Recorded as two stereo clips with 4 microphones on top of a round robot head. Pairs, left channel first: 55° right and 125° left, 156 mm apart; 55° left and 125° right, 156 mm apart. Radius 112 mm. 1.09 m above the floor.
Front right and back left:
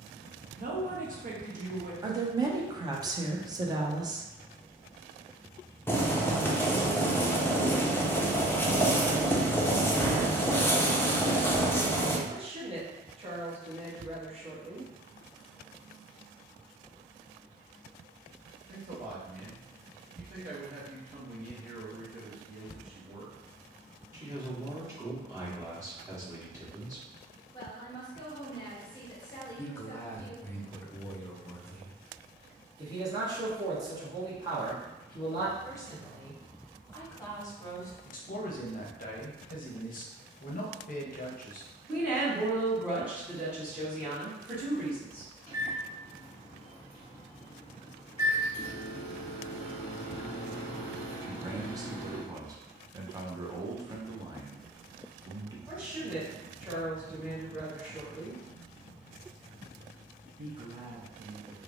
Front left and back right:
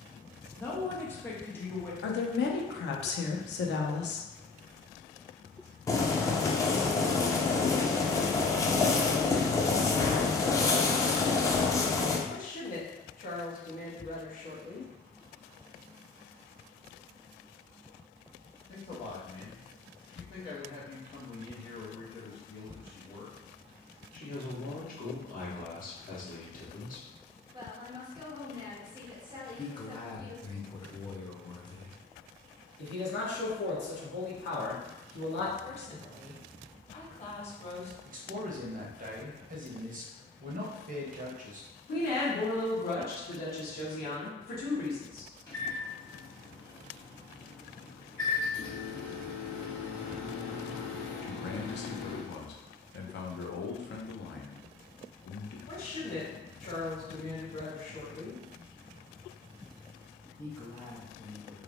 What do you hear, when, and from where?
0.6 s a man speaking: 130° left, 0.8 m
2.0 s a woman speaking: 60° left, 0.6 m
5.9 s boiling: 5° left, 0.6 m
12.3 s a woman speaking: 80° left, 0.9 m
18.7 s a man speaking: 105° left, 0.7 m
24.1 s a man speaking: 60° left, 1.3 m
27.5 s a woman speaking: 100° right, 0.7 m
29.6 s a man speaking: 10° left, 0.7 m
32.8 s a man speaking: 60° left, 1.0 m
35.6 s a woman speaking: 10° left, 1.0 m
38.0 s a man speaking: 90° right, 0.6 m
41.9 s a woman speaking: 45° left, 1.0 m
45.5 s a microwave: 65° left, 1.5 m
51.2 s a man speaking: 55° left, 0.6 m
55.7 s a woman speaking: 45° left, 1.7 m
60.4 s a man speaking: 130° left, 0.7 m